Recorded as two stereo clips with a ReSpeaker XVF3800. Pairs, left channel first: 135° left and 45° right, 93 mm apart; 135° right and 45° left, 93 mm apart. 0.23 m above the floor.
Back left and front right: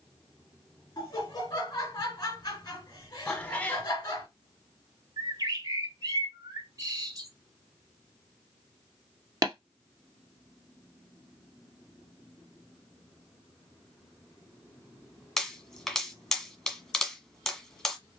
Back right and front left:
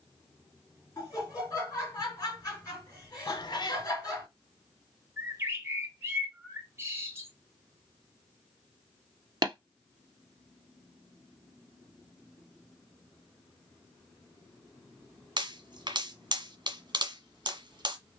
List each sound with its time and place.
1.0 s laughter: straight behind, 3 m
3.3 s a cat meowing: 155° right, 0.8 m
5.2 s a bird: 10° right, 1.7 m
9.4 s tapping: straight ahead, 1.8 m
15.4 s a pop: 50° left, 1.5 m